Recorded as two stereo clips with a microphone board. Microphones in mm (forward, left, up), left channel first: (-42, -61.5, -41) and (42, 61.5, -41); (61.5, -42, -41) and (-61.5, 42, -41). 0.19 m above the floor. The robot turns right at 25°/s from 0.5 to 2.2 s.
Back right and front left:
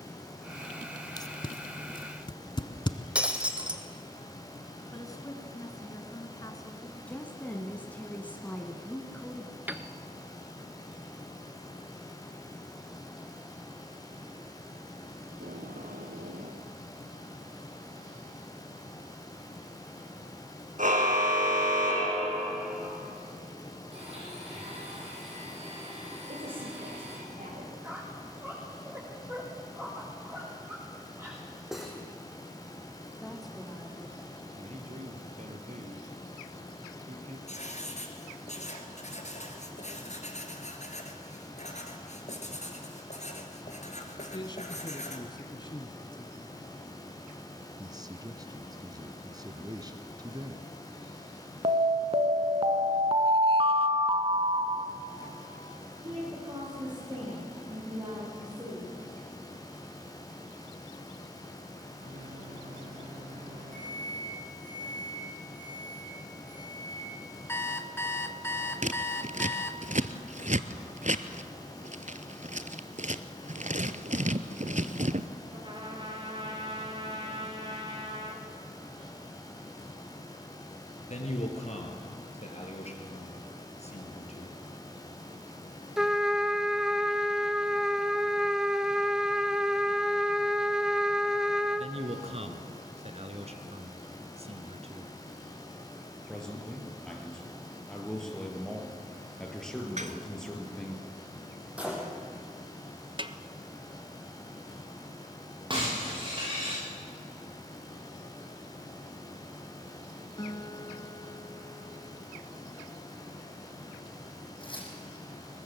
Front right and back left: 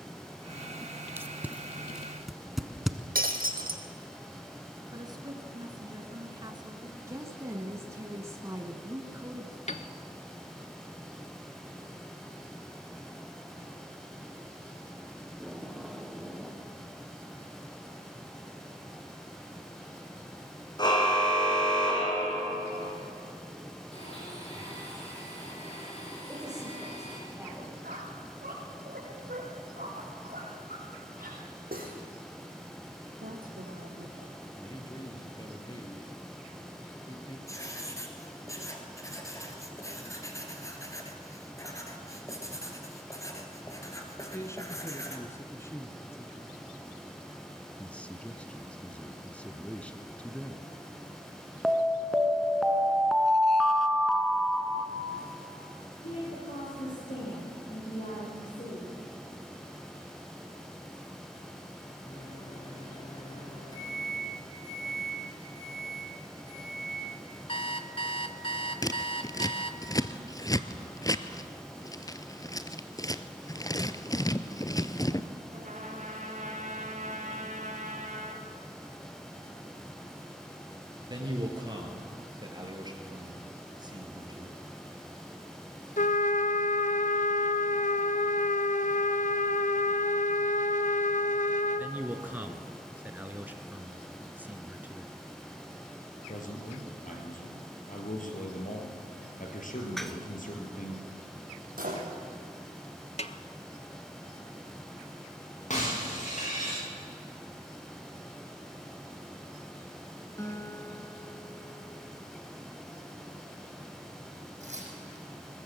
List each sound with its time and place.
1.2 s tape being pulled: 150° right, 0.9 m; by 3.0 s 125° right, 0.9 m
3.1 s breaking glass: 140° left, 1.9 m
4.9 s a woman speaking: 175° right, 2.0 m
7.1 s a woman speaking: 175° left, 1.3 m
9.7 s a piano: 20° right, 0.9 m
15.3 s tape being pulled: 55° left, 2.5 m
20.8 s a car horn: 25° left, 4 m
23.9 s a blender: 10° left, 6.5 m
26.3 s a woman speaking: 60° left, 7.5 m
27.8 s a squeak: 130° left, 7.5 m
31.7 s cutlery clinking: 145° left, 4 m
33.1 s a woman speaking: 145° left, 4.5 m
34.5 s a man speaking: 25° left, 2.5 m
37.5 s writing: 100° right, 2.5 m
44.2 s a man speaking: 90° right, 1.2 m
47.8 s a man speaking: 40° left, 1.1 m
51.6 s an alarm: 55° left, 0.9 m
56.0 s a woman speaking: 5° right, 8 m
62.0 s a microwave: 30° left, 6 m
67.5 s an alarm clock: 60° right, 0.9 m
68.8 s scissors: 30° left, 0.8 m
75.5 s a trumpet: 110° left, 4 m
81.1 s a man speaking: 155° right, 3 m
86.0 s a trumpet: 30° right, 0.7 m
91.8 s a man speaking: 70° left, 1.5 m
96.3 s a man speaking: 40° right, 3 m
100.0 s dishes clattering: 55° left, 1.2 m
101.8 s a door slam: 135° left, 4.5 m
103.2 s a snare drum: 5° left, 0.7 m
105.7 s breaking glass: straight ahead, 9 m
110.4 s a guitar: 90° right, 1.2 m
114.6 s tearing paper: straight behind, 5.5 m